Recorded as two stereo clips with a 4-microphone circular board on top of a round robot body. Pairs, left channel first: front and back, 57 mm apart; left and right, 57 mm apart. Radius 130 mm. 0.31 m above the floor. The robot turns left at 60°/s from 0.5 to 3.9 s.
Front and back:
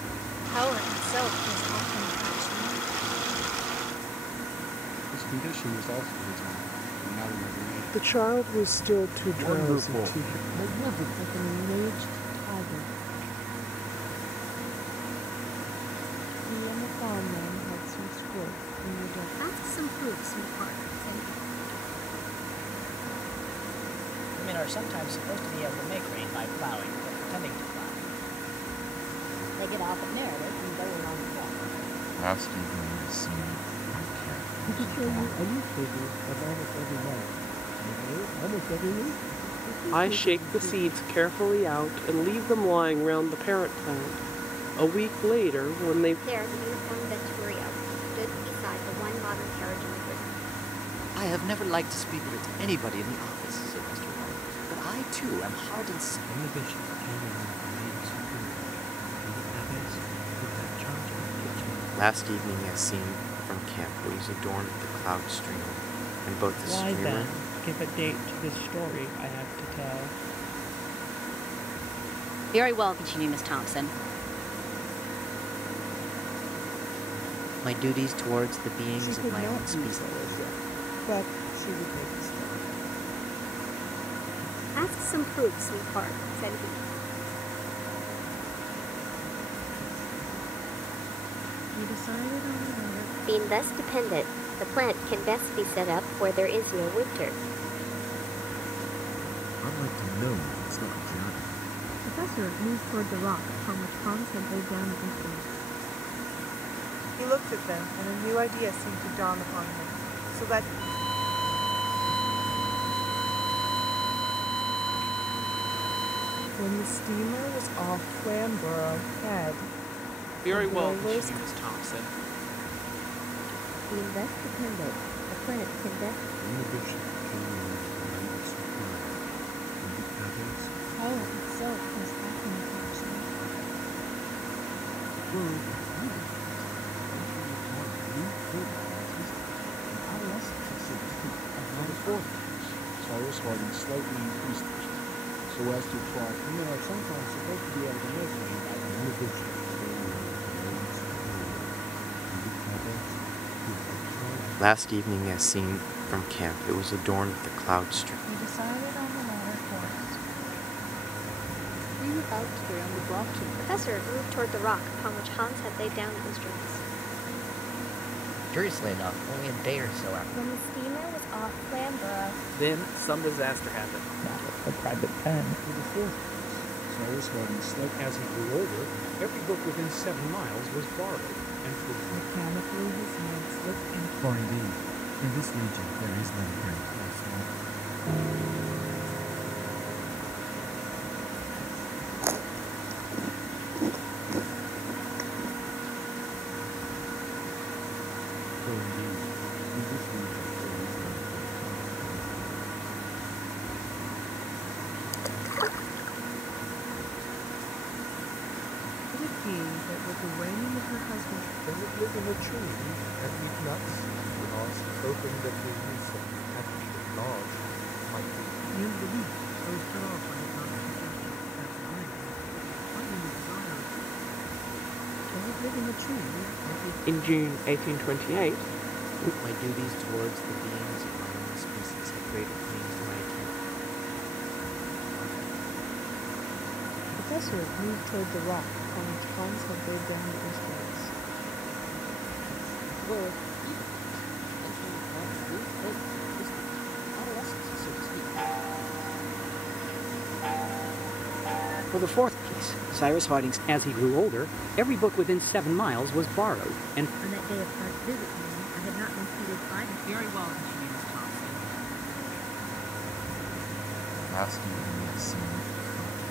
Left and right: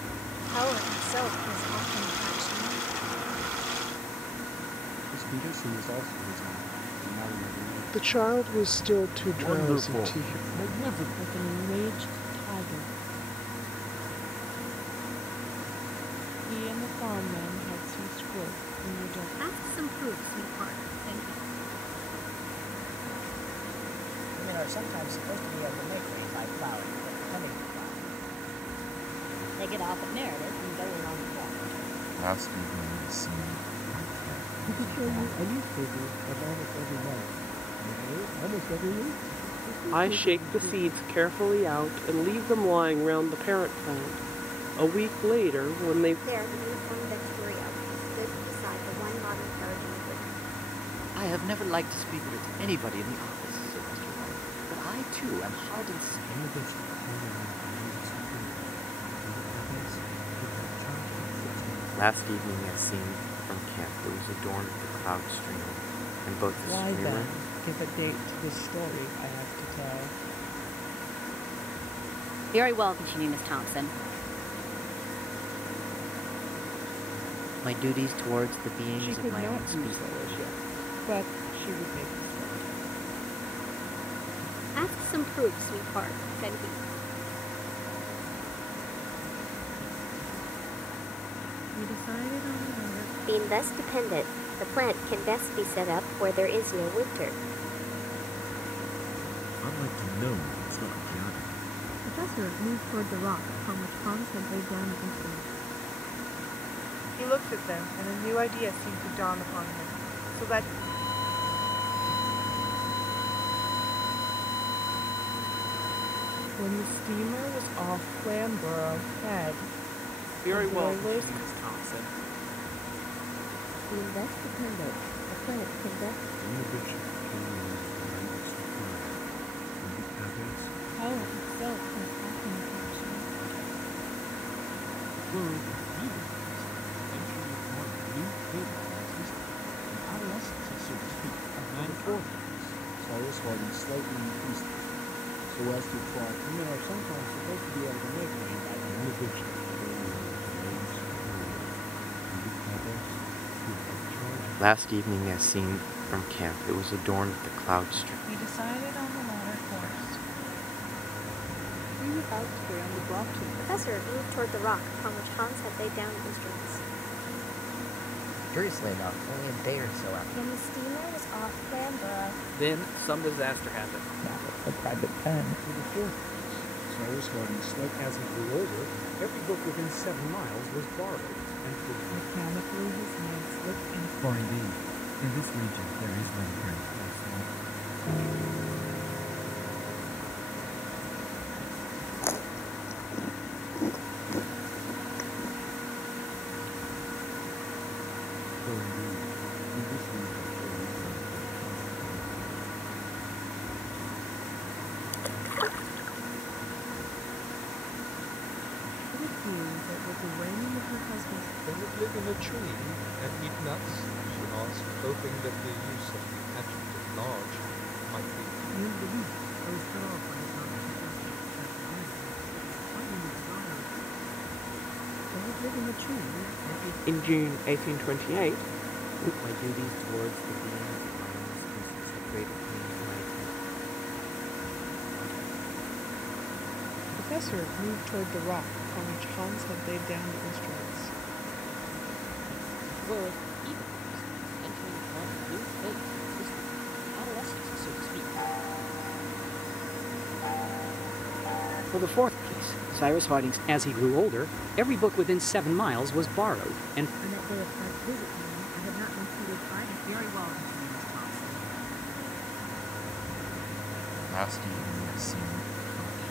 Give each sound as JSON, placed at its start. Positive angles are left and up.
{"t": 0.5, "sound": "a woman speaking", "azimuth_deg": 110}
{"t": 5.1, "sound": "a man speaking", "azimuth_deg": -75}
{"t": 7.9, "sound": "a woman speaking", "azimuth_deg": 20}
{"t": 9.4, "sound": "a man speaking", "azimuth_deg": 180}
{"t": 11.2, "sound": "a woman speaking", "azimuth_deg": -175}
{"t": 16.5, "sound": "a woman speaking", "azimuth_deg": 10}
{"t": 19.4, "sound": "a woman speaking", "azimuth_deg": -25}
{"t": 24.4, "sound": "a man speaking", "azimuth_deg": -80}
{"t": 29.6, "sound": "a woman speaking", "azimuth_deg": -150}
{"t": 32.2, "sound": "a man speaking", "azimuth_deg": -70}
{"t": 34.7, "sound": "a man speaking", "azimuth_deg": -45}
{"t": 39.9, "sound": "a woman speaking", "azimuth_deg": -55}
{"t": 46.3, "sound": "a woman speaking", "azimuth_deg": -110}
{"t": 51.2, "sound": "a man speaking", "azimuth_deg": -75}
{"t": 56.3, "sound": "a man speaking", "azimuth_deg": 105}
{"t": 62.0, "sound": "a man speaking", "azimuth_deg": 100}
{"t": 66.7, "sound": "a woman speaking", "azimuth_deg": 65}
{"t": 72.5, "sound": "a woman speaking", "azimuth_deg": -110}
{"t": 77.6, "sound": "a man speaking", "azimuth_deg": -115}
{"t": 79.0, "sound": "a woman speaking", "azimuth_deg": -30}
{"t": 84.8, "sound": "a woman speaking", "azimuth_deg": 30}
{"t": 91.8, "sound": "a woman speaking", "azimuth_deg": 150}
{"t": 93.3, "sound": "a woman speaking", "azimuth_deg": -125}
{"t": 99.6, "sound": "a man speaking", "azimuth_deg": 40}
{"t": 102.1, "sound": "a woman speaking", "azimuth_deg": -135}
{"t": 107.2, "sound": "a woman speaking", "azimuth_deg": 150}
{"t": 110.8, "sound": "a violin", "azimuth_deg": 80}
{"t": 116.6, "sound": "a woman speaking", "azimuth_deg": -30}
{"t": 120.4, "sound": "a woman speaking", "azimuth_deg": -85}
{"t": 123.9, "sound": "a woman speaking", "azimuth_deg": 110}
{"t": 126.4, "sound": "a man speaking", "azimuth_deg": 140}
{"t": 130.9, "sound": "a woman speaking", "azimuth_deg": -155}
{"t": 135.3, "sound": "a man speaking", "azimuth_deg": 0}
{"t": 141.8, "sound": "a man speaking", "azimuth_deg": 100}
{"t": 146.4, "sound": "a man speaking", "azimuth_deg": -140}
{"t": 148.9, "sound": "a man speaking", "azimuth_deg": 30}
{"t": 154.6, "sound": "a man speaking", "azimuth_deg": -105}
{"t": 158.3, "sound": "a woman speaking", "azimuth_deg": 175}
{"t": 162.0, "sound": "a woman speaking", "azimuth_deg": -115}
{"t": 163.6, "sound": "a woman speaking", "azimuth_deg": 70}
{"t": 168.5, "sound": "a man speaking", "azimuth_deg": 100}
{"t": 170.3, "sound": "a woman speaking", "azimuth_deg": 60}
{"t": 172.5, "sound": "a man speaking", "azimuth_deg": 40}
{"t": 174.2, "sound": "a man speaking", "azimuth_deg": 50}
{"t": 175.7, "sound": "a man speaking", "azimuth_deg": 165}
{"t": 178.0, "sound": "a man speaking", "azimuth_deg": 105}
{"t": 182.1, "sound": "a woman speaking", "azimuth_deg": -140}
{"t": 184.2, "sound": "a man speaking", "azimuth_deg": 140}
{"t": 188.1, "sound": "a piano", "azimuth_deg": 125}
{"t": 192.2, "sound": "chewing", "azimuth_deg": 135}
{"t": 198.7, "sound": "a man speaking", "azimuth_deg": 170}
{"t": 205.1, "sound": "a splash", "azimuth_deg": 40}
{"t": 209.1, "sound": "a woman speaking", "azimuth_deg": -70}
{"t": 211.7, "sound": "a man speaking", "azimuth_deg": -15}
{"t": 218.6, "sound": "a man speaking", "azimuth_deg": -55}
{"t": 225.3, "sound": "a man speaking", "azimuth_deg": 40}
{"t": 227.1, "sound": "a woman speaking", "azimuth_deg": 50}
{"t": 229.4, "sound": "a man speaking", "azimuth_deg": 95}
{"t": 237.2, "sound": "a woman speaking", "azimuth_deg": 5}
{"t": 243.1, "sound": "a man speaking", "azimuth_deg": -10}
{"t": 248.4, "sound": "a chime", "azimuth_deg": 105}
{"t": 251.9, "sound": "a man speaking", "azimuth_deg": -115}
{"t": 253.7, "sound": "a man speaking", "azimuth_deg": 20}
{"t": 257.2, "sound": "a woman speaking", "azimuth_deg": -105}
{"t": 260.1, "sound": "a woman speaking", "azimuth_deg": -120}
{"t": 264.3, "sound": "a man speaking", "azimuth_deg": 10}